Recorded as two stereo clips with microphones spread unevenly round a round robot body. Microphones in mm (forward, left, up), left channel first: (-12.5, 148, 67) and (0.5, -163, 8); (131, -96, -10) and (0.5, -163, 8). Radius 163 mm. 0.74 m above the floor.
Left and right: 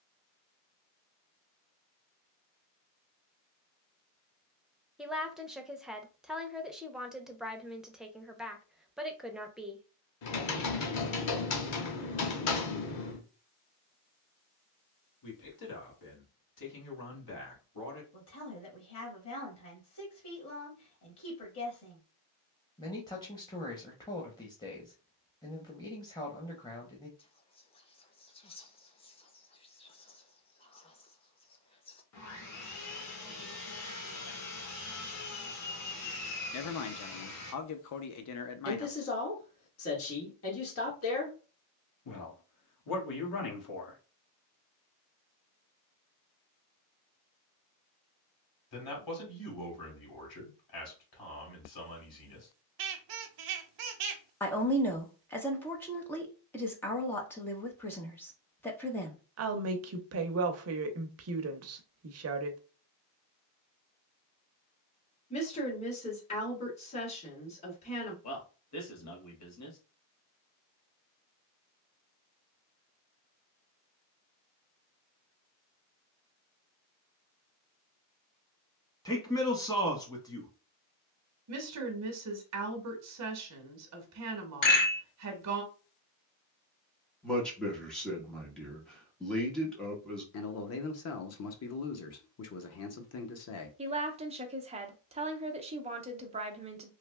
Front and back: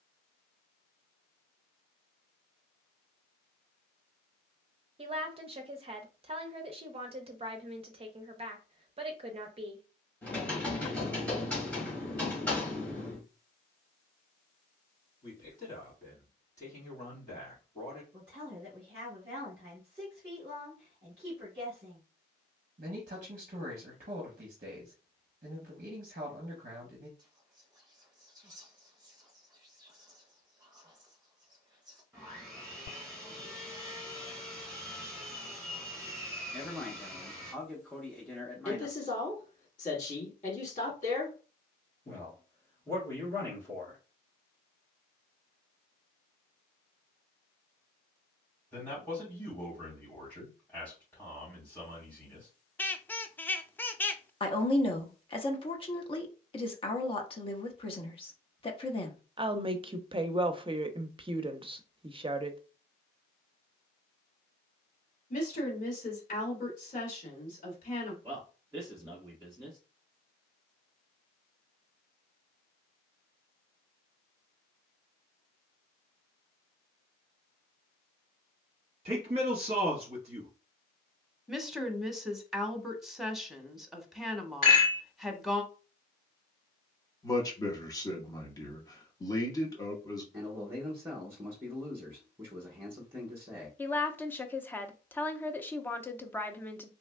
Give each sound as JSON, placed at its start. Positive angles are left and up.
{"t": 5.0, "sound": "a woman speaking", "azimuth_deg": -155, "distance_m": 0.6}
{"t": 10.2, "sound": "typing on a keyboard", "azimuth_deg": 115, "distance_m": 0.8}
{"t": 15.2, "sound": "a man speaking", "azimuth_deg": 70, "distance_m": 1.5}
{"t": 18.1, "sound": "a woman speaking", "azimuth_deg": 135, "distance_m": 1.3}
{"t": 22.8, "sound": "a man speaking", "azimuth_deg": 175, "distance_m": 0.7}
{"t": 27.2, "sound": "whispering", "azimuth_deg": 165, "distance_m": 0.6}
{"t": 32.1, "sound": "sawing", "azimuth_deg": 130, "distance_m": 1.0}
{"t": 36.5, "sound": "a man speaking", "azimuth_deg": 105, "distance_m": 0.5}
{"t": 38.6, "sound": "a man speaking", "azimuth_deg": 45, "distance_m": 1.6}
{"t": 42.0, "sound": "a man speaking", "azimuth_deg": 95, "distance_m": 1.3}
{"t": 48.7, "sound": "a man speaking", "azimuth_deg": 105, "distance_m": 2.0}
{"t": 52.8, "sound": "a squeak", "azimuth_deg": -55, "distance_m": 0.6}
{"t": 54.4, "sound": "a woman speaking", "azimuth_deg": 0, "distance_m": 0.8}
{"t": 59.4, "sound": "a woman speaking", "azimuth_deg": -95, "distance_m": 0.6}
{"t": 65.3, "sound": "a woman speaking", "azimuth_deg": 20, "distance_m": 1.7}
{"t": 68.2, "sound": "a man speaking", "azimuth_deg": 130, "distance_m": 1.4}
{"t": 79.0, "sound": "a man speaking", "azimuth_deg": 180, "distance_m": 1.0}
{"t": 81.5, "sound": "a woman speaking", "azimuth_deg": -60, "distance_m": 1.0}
{"t": 84.6, "sound": "a rattle", "azimuth_deg": 85, "distance_m": 2.5}
{"t": 87.2, "sound": "a man speaking", "azimuth_deg": -10, "distance_m": 0.9}
{"t": 90.3, "sound": "a man speaking", "azimuth_deg": 125, "distance_m": 0.6}
{"t": 93.8, "sound": "a woman speaking", "azimuth_deg": -40, "distance_m": 0.7}